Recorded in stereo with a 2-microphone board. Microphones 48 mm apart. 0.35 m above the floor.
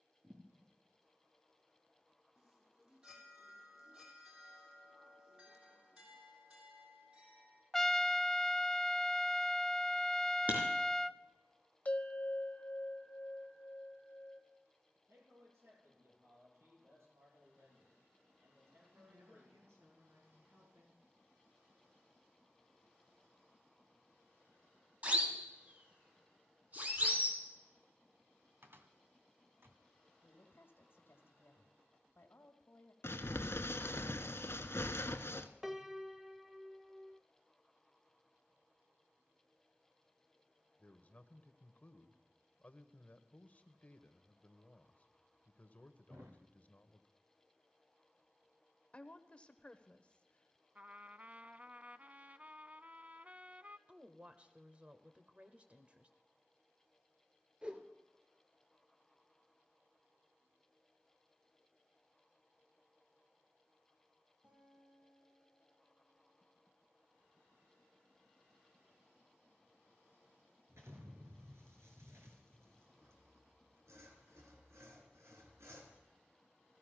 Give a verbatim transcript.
Keiko accepted the apology thus partly rendered, and the I temporary never can briefing. tell when I can help it. Real plastic, suggested Remy. By all polite accounts, There is nothing to conclude other than that hosts of data have been lost because orthodoxy does not look. I want the superfluous. I will watch the result with the greatest interest.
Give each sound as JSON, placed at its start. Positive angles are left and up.
{"t": 0.2, "sound": "a thud", "side_deg": -45, "distance_m": 6.0}
{"t": 2.4, "sound": "a chime", "side_deg": -25, "distance_m": 3.0}
{"t": 7.7, "sound": "a trumpet", "side_deg": 10, "distance_m": 0.5}
{"t": 10.5, "sound": "writing", "side_deg": -35, "distance_m": 4.5}
{"t": 11.8, "sound": "a bell", "side_deg": 35, "distance_m": 1.1}
{"t": 15.1, "sound": "a man speaking", "side_deg": -70, "distance_m": 8.5}
{"t": 18.9, "sound": "a woman speaking", "side_deg": -75, "distance_m": 5.0}
{"t": 25.0, "sound": "a siren", "side_deg": -30, "distance_m": 2.0}
{"t": 28.6, "sound": "a cupboard door", "side_deg": -55, "distance_m": 1.3}
{"t": 30.2, "sound": "a woman speaking", "side_deg": 50, "distance_m": 1.9}
{"t": 33.0, "sound": "crumpling", "side_deg": 60, "distance_m": 1.0}
{"t": 35.6, "sound": "a piano", "side_deg": -5, "distance_m": 0.6}
{"t": 40.8, "sound": "a man speaking", "side_deg": 30, "distance_m": 1.0}
{"t": 46.1, "sound": "a thud", "side_deg": -75, "distance_m": 3.5}
{"t": 48.9, "sound": "a woman speaking", "side_deg": 25, "distance_m": 0.9}
{"t": 50.8, "sound": "a trumpet", "side_deg": -35, "distance_m": 0.5}
{"t": 53.9, "sound": "a woman speaking", "side_deg": -25, "distance_m": 0.9}
{"t": 57.6, "sound": "a whoosh", "side_deg": -20, "distance_m": 2.0}
{"t": 64.4, "sound": "a guitar", "side_deg": -35, "distance_m": 7.5}
{"t": 70.7, "sound": "an explosion", "side_deg": -70, "distance_m": 3.5}
{"t": 73.0, "sound": "sawing", "side_deg": -70, "distance_m": 3.5}